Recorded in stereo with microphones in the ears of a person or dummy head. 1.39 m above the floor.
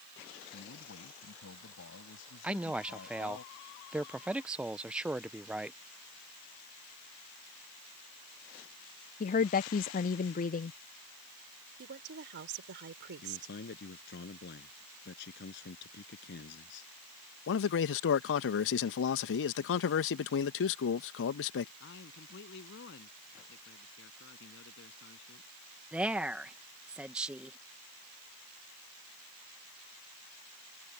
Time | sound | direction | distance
0.5 | a man speaking | 80° left | ?
2.4 | a man speaking | 10° right (ahead or behind) | ?
9.2 | a woman speaking | 45° left (ahead or behind) | ?
11.8 | a woman speaking | 55° right (ahead or behind) | ?
13.2 | a man speaking | 55° left (ahead or behind) | ?
17.5 | a man speaking | 65° left (ahead or behind) | ?
21.8 | a man speaking | 60° left (ahead or behind) | ?
25.9 | a woman speaking | 10° right (ahead or behind) | ?